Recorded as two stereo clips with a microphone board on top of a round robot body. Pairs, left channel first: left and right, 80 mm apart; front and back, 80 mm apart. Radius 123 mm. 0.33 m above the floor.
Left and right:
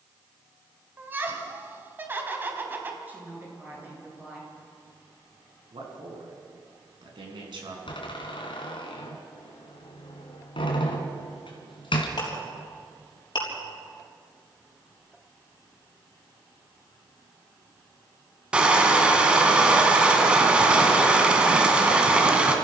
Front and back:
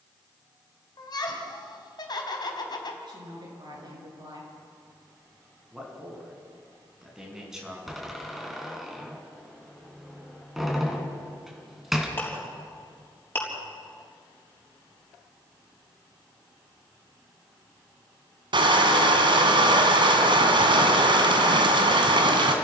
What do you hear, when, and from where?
1.0 s laughter: 25° right, 3.5 m
3.1 s a woman speaking: 155° right, 8 m
5.7 s a man speaking: 100° right, 5.5 m
7.9 s a door slam: 90° left, 2.5 m
12.2 s a clink: 65° left, 6 m
18.5 s crushing: 170° right, 2 m